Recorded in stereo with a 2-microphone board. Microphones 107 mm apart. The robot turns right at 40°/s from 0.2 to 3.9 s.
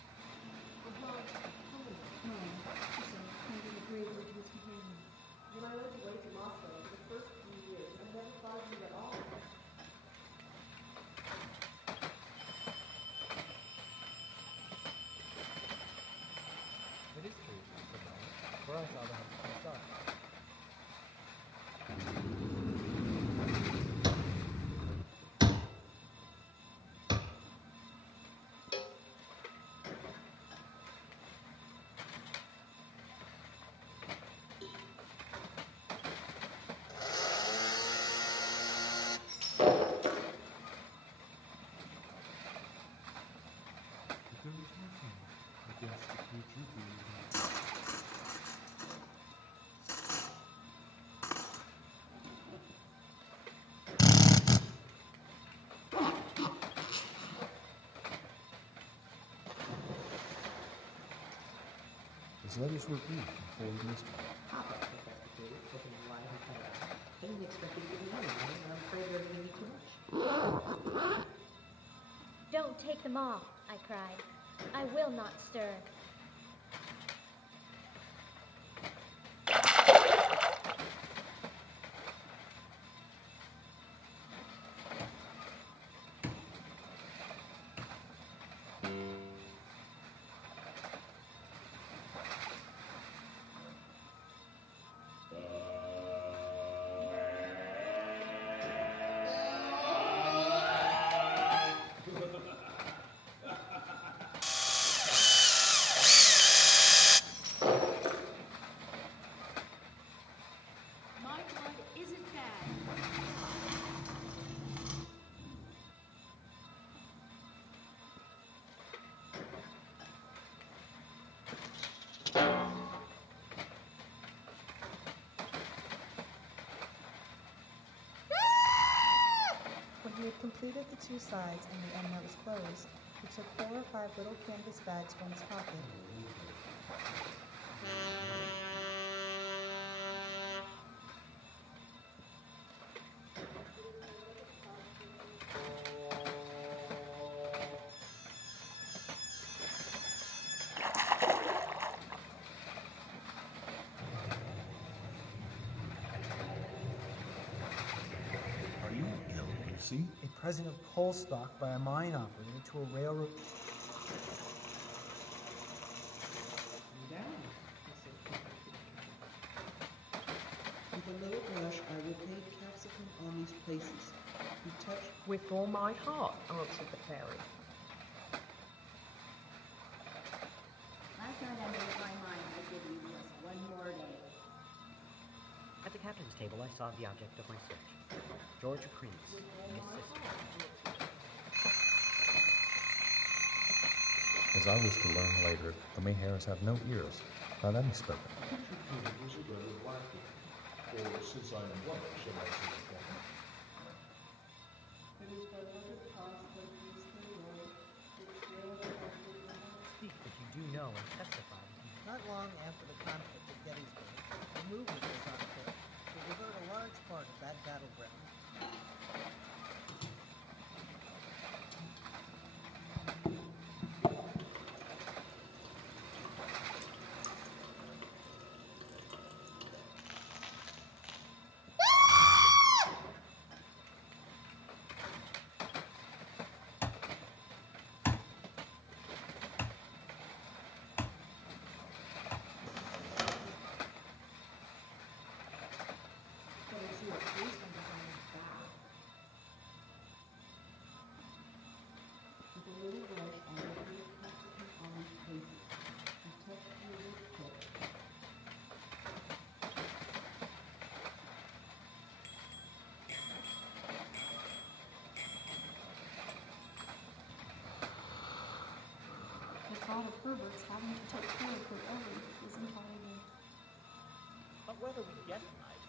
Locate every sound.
0.8 s a woman speaking: 50° left, 3 m; by 2.1 s 105° left, 3 m
2.2 s a woman speaking: 125° left, 5 m; by 5.1 s 165° right, 5 m
5.5 s a woman speaking: 30° right (ahead or behind), 9.5 m
12.4 s a phone ringing: 55° right (ahead or behind), 6 m
17.1 s a man speaking: 15° right (ahead or behind), 1.2 m
21.9 s a sliding door: 25° left (ahead or behind), 0.6 m
24.0 s an alarm clock: 45° right (ahead or behind), 1.6 m
28.7 s a cowbell: 50° left (ahead or behind), 0.6 m
34.6 s a cowbell: 65° right (ahead or behind), 4.5 m
36.9 s a blender: 40° left (ahead or behind), 1.3 m
39.3 s breaking glass: 75° right (ahead or behind), 6 m
44.3 s a man speaking: 25° left (ahead or behind), 3 m
47.3 s cutlery clinking: 25° left (ahead or behind), 2.0 m
52.0 s a drawer: 55° right (ahead or behind), 3.5 m
54.0 s a drill: 35° left (ahead or behind), 1.1 m
55.9 s a zipper: 50° left (ahead or behind), 2.5 m
59.5 s a splash: 60° right (ahead or behind), 8.5 m
62.4 s a man speaking: 35° right (ahead or behind), 1.2 m
64.5 s a man speaking: 45° right (ahead or behind), 4 m
70.1 s a zipper: 45° right (ahead or behind), 0.9 m
72.5 s a woman speaking: 20° right (ahead or behind), 1.1 m
79.5 s a splash: 10° right (ahead or behind), 0.7 m
85.0 s an alarm clock: 15° right (ahead or behind), 2.5 m
88.8 s a piano: 70° right (ahead or behind), 1.2 m
95.3 s a scream: 15° right (ahead or behind), 8 m
101.8 s laughter: 75° right (ahead or behind), 6.5 m
104.4 s a drill: centre (ahead or behind), 0.8 m
107.3 s breaking glass: 40° right (ahead or behind), 10 m
111.2 s a woman speaking: 10° left (ahead or behind), 3 m
112.6 s chewing: 15° right (ahead or behind), 2.5 m
115.2 s a whoosh: 65° left (ahead or behind), 1.8 m
121.5 s footsteps: 35° left (ahead or behind), 3 m; by 123.1 s 40° left (ahead or behind), 4 m
128.3 s a scream: 25° left (ahead or behind), 1.3 m
130.0 s a woman speaking: 35° right (ahead or behind), 1.6 m
135.7 s a man speaking: 50° left (ahead or behind), 7.5 m
137.8 s a trumpet: 35° left (ahead or behind), 5 m
143.8 s a woman speaking: 30° right (ahead or behind), 9 m
145.6 s singing: 15° right (ahead or behind), 3.5 m
147.9 s an alarm: 65° right (ahead or behind), 7.5 m
150.8 s a splash: 25° right (ahead or behind), 0.7 m
154.0 s breathing: centre (ahead or behind), 6.5 m
158.8 s a man speaking: 20° right (ahead or behind), 1.6 m
160.2 s a man speaking: 30° left (ahead or behind), 1.1 m
163.4 s boiling: 25° left (ahead or behind), 4 m
166.9 s a woman speaking: 5° left (ahead or behind), 5.5 m
170.9 s a woman speaking: 30° left (ahead or behind), 5 m
175.3 s a man speaking: 10° right (ahead or behind), 1.3 m
181.2 s a woman speaking: 15° right (ahead or behind), 3.5 m
185.8 s a man speaking: 15° right (ahead or behind), 1.0 m
189.3 s a man speaking: 65° right (ahead or behind), 8.5 m
191.5 s a phone ringing: 30° right (ahead or behind), 0.8 m
194.5 s a man speaking: 35° left (ahead or behind), 1.1 m
198.4 s a man speaking: 75° right (ahead or behind), 8.5 m
205.2 s a woman speaking: 25° right (ahead or behind), 8.5 m
209.9 s a man speaking: 15° left (ahead or behind), 1.2 m
212.1 s a man speaking: 35° right (ahead or behind), 1.1 m
218.6 s a microwave: 55° left (ahead or behind), 1.5 m
224.4 s a running tap: 70° right (ahead or behind), 2.5 m
230.0 s a crack: 10° right (ahead or behind), 5 m
231.8 s a scream: 35° right (ahead or behind), 2 m
236.8 s an alarm clock: 20° left (ahead or behind), 0.6 m
242.7 s a crack: centre (ahead or behind), 0.8 m
246.7 s a woman speaking: 75° right (ahead or behind), 4.5 m
252.6 s a woman speaking: 55° right (ahead or behind), 3 m
257.6 s laughter: 5° right (ahead or behind), 9 m
262.2 s a bicycle bell: 30° left (ahead or behind), 4 m
267.2 s breathing: 45° left (ahead or behind), 1.3 m
269.7 s a woman speaking: 60° left (ahead or behind), 2.5 m
274.7 s a man speaking: 10° left (ahead or behind), 1.4 m